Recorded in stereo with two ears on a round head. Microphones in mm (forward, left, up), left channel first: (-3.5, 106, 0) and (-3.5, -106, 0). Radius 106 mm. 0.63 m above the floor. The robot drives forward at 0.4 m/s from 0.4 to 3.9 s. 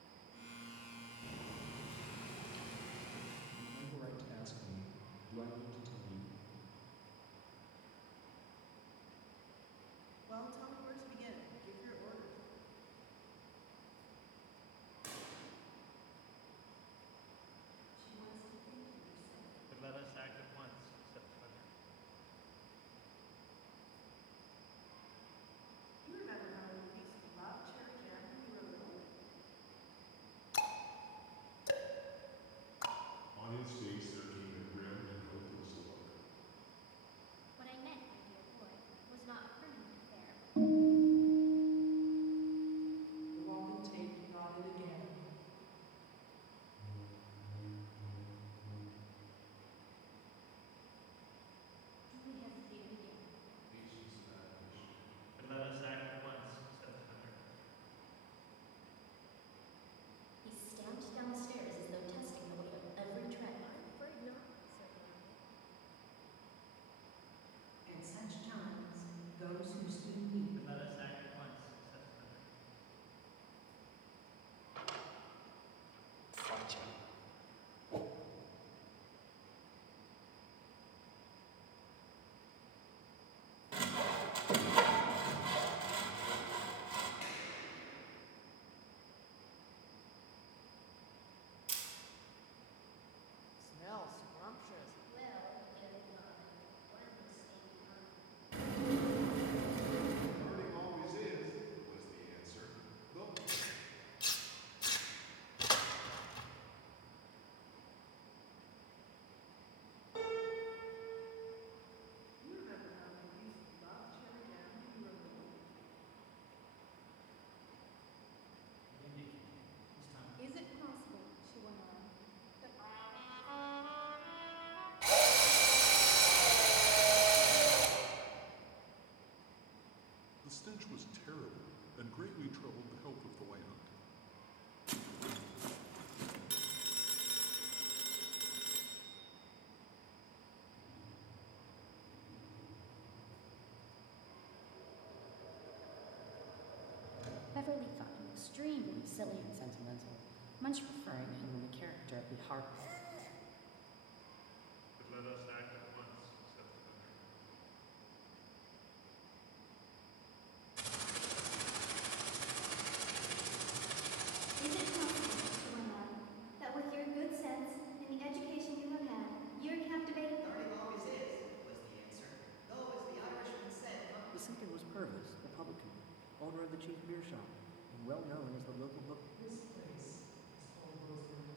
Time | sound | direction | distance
1.2 | boiling | 30° left (ahead or behind) | 0.7 m
3.5 | a man speaking | 15° right (ahead or behind) | 1.4 m
10.3 | a woman speaking | 50° right (ahead or behind) | 1.2 m
15.0 | a pop | 10° right (ahead or behind) | 0.9 m
18.0 | a woman speaking | 70° right (ahead or behind) | 4 m
19.7 | a man speaking | 5° right (ahead or behind) | 0.7 m
26.0 | a woman speaking | 15° left (ahead or behind) | 2 m
30.5 | ticking | 55° left (ahead or behind) | 0.6 m
33.4 | a man speaking | 35° left (ahead or behind) | 1.1 m
37.6 | a woman speaking | 25° right (ahead or behind) | 1.2 m
40.6 | a guitar | 85° right | 2 m
43.4 | a woman speaking | 25° left (ahead or behind) | 2 m
46.8 | a whoosh | centre (ahead or behind) | 0.8 m
52.1 | a woman speaking | 30° right (ahead or behind) | 1.2 m
53.7 | a man speaking | 45° right (ahead or behind) | 4 m
55.4 | a man speaking | 70° right (ahead or behind) | 3.5 m
60.4 | a woman speaking | 50° right (ahead or behind) | 2.5 m
63.6 | a woman speaking | 25° left (ahead or behind) | 0.6 m
67.9 | a woman speaking | 30° right (ahead or behind) | 4 m
70.5 | a man speaking | 20° left (ahead or behind) | 3.5 m
74.8 | a drawer | 65° right (ahead or behind) | 0.9 m
76.3 | a man speaking | 20° right (ahead or behind) | 0.8 m
77.9 | a whoosh | 25° right (ahead or behind) | 0.5 m
83.7 | sawing | 20° right (ahead or behind) | 1.0 m
87.2 | an explosion | 30° left (ahead or behind) | 0.9 m
91.7 | a camera shutter | 25° right (ahead or behind) | 2 m
93.6 | a woman speaking | 15° left (ahead or behind) | 0.5 m
95.1 | a woman speaking | 45° right (ahead or behind) | 3 m
98.5 | dishes clattering | 55° right (ahead or behind) | 1.5 m
100.4 | a man speaking | 30° right (ahead or behind) | 1.9 m
103.4 | tearing paper | 20° left (ahead or behind) | 0.5 m
110.2 | a piano | 15° left (ahead or behind) | 3 m
112.4 | a woman speaking | 50° right (ahead or behind) | 1.5 m
118.9 | a man speaking | 20° right (ahead or behind) | 3.5 m
120.4 | a woman speaking | 40° right (ahead or behind) | 1.2 m
122.8 | a trumpet | 20° right (ahead or behind) | 1.2 m
125.0 | a drill | 20° right (ahead or behind) | 1.3 m
130.4 | a man speaking | 10° right (ahead or behind) | 0.6 m
134.9 | a rattle | 70° right (ahead or behind) | 0.7 m
136.5 | a phone ringing | 5° right (ahead or behind) | 0.6 m
140.7 | tapping | 75° right (ahead or behind) | 2.5 m
147.6 | a woman speaking | 20° right (ahead or behind) | 0.6 m
152.7 | a squeak | 20° right (ahead or behind) | 0.8 m
155.0 | a man speaking | 55° right (ahead or behind) | 1.8 m
160.8 | typing on a keyboard | 55° right (ahead or behind) | 1.7 m
164.6 | a woman speaking | 5° right (ahead or behind) | 1.9 m
170.4 | a man speaking | 45° right (ahead or behind) | 4 m
174.3 | a man speaking | 25° right (ahead or behind) | 0.5 m
179.3 | a woman speaking | 45° right (ahead or behind) | 2.5 m